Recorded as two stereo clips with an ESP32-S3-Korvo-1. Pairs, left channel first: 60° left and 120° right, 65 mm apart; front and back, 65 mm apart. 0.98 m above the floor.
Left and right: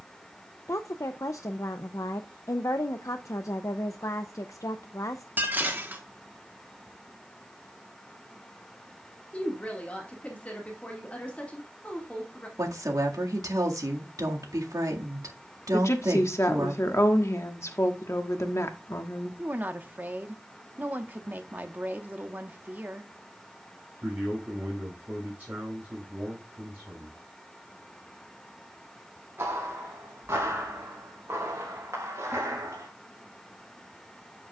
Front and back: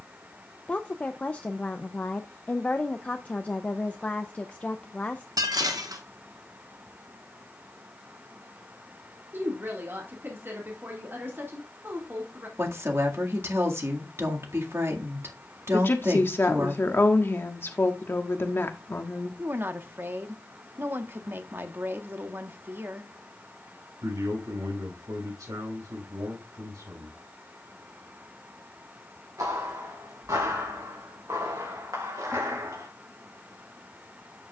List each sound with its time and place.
0.7 s a woman speaking: 65° left, 0.5 m
5.4 s dishes clattering: straight behind, 1.3 m
9.3 s a woman speaking: 125° left, 1.9 m
12.6 s a woman speaking: 135° right, 1.9 m
15.7 s a woman speaking: 40° left, 1.2 m
19.4 s a woman speaking: 160° right, 1.0 m
24.0 s a man speaking: 170° left, 5 m
29.4 s footsteps: 165° right, 3 m; by 32.9 s 160° right, 4.5 m